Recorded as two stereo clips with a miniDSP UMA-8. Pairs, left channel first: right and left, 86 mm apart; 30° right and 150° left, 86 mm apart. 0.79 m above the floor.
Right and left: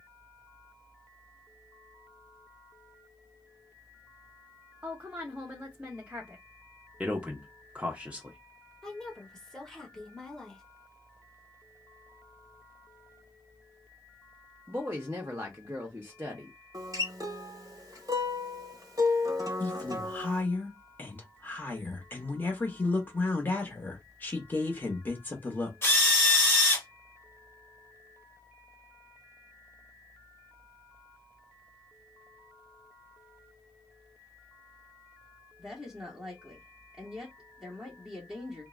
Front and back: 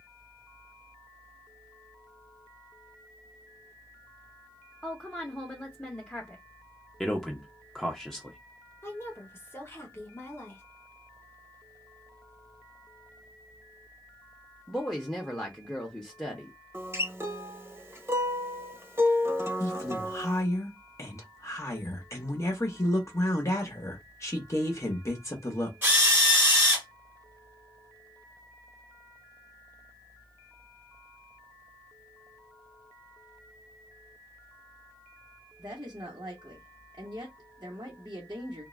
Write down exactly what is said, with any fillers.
Oh, come on home and let's mend the carpet. It opened cautiously. I never was so happy in my life. Boys never like a girl who studied. He flew higher and higher, and whenever he looked round at her, she gave him bits of the look. That is not likely, and yet there might be a danger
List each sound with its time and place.
4.8 s a woman speaking: 35° left, 0.7 m
7.0 s a man speaking: 45° left, 0.6 m
8.8 s a woman speaking: 15° right, 0.9 m
14.7 s a woman speaking: 50° left, 0.6 m
16.7 s a guitar: 105° left, 0.7 m
19.6 s a woman speaking: 40° right, 0.8 m
25.8 s a drill: 145° right, 1.5 m
35.6 s a woman speaking: 175° left, 1.0 m